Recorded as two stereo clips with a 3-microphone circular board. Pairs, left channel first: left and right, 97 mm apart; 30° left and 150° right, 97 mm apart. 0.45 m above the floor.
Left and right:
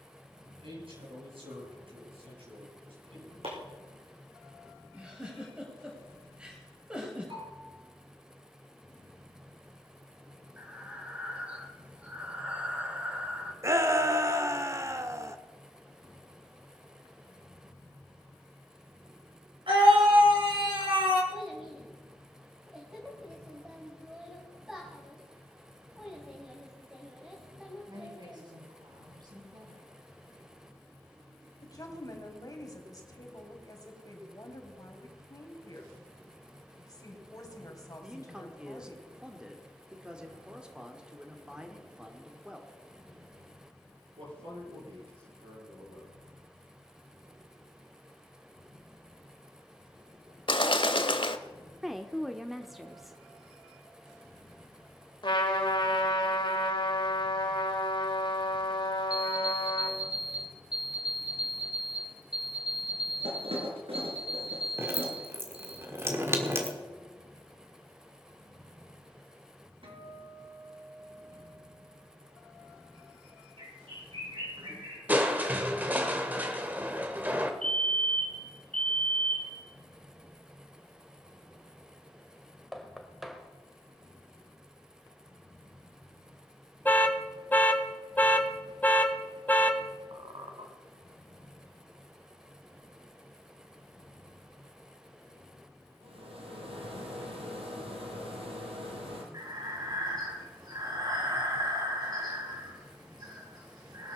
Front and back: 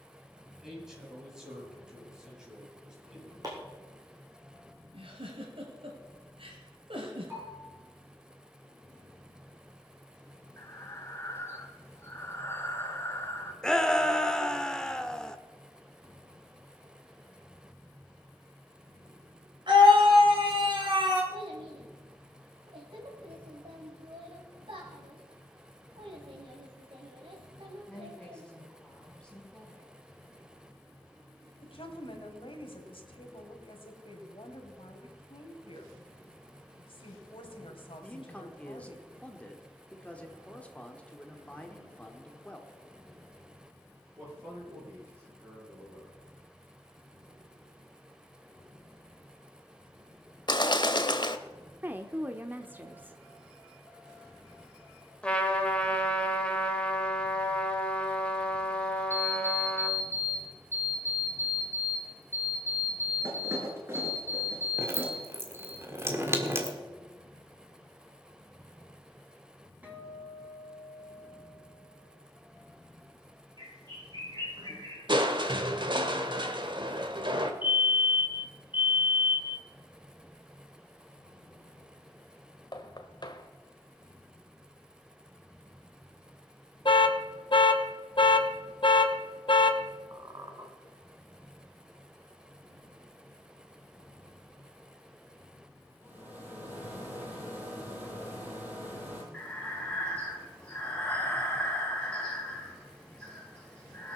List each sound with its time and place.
0.6 s a man speaking: 65° right, 7.5 m; by 3.3 s 75° right, 9.5 m
3.4 s chopping: 100° right, 4.5 m
4.9 s a giggle: 170° right, 3.5 m
7.3 s a bell: 85° right, 6 m
10.6 s breathing: 20° right, 1.5 m
13.6 s a shout: 50° right, 0.9 m
19.7 s a scream: 115° right, 5 m
21.3 s a child speaking: 175° right, 2 m
27.9 s a woman speaking: 50° right, 4.5 m
31.6 s a woman speaking: 40° left, 2.5 m
38.0 s a man speaking: 25° right, 1.5 m
44.2 s a man speaking: 85° right, 8 m
50.5 s a bird: 65° left, 0.7 m
51.8 s a woman speaking: straight behind, 0.7 m
55.2 s a trumpet: 105° left, 1.7 m
59.1 s an alarm clock: 85° right, 3.5 m
64.8 s dripping: 120° right, 1.5 m
69.8 s a guitar: 75° right, 3.5 m
73.6 s a bird: 110° right, 4.5 m
75.1 s crushing: 160° right, 1.3 m
77.6 s a fire alarm: 160° left, 2.0 m
82.7 s knocking: straight ahead, 1.2 m
86.8 s an alarm: 20° left, 0.9 m
90.1 s a squeak: 100° right, 2 m
96.0 s a rattle: 80° right, 3 m
99.3 s breathing: 50° right, 3 m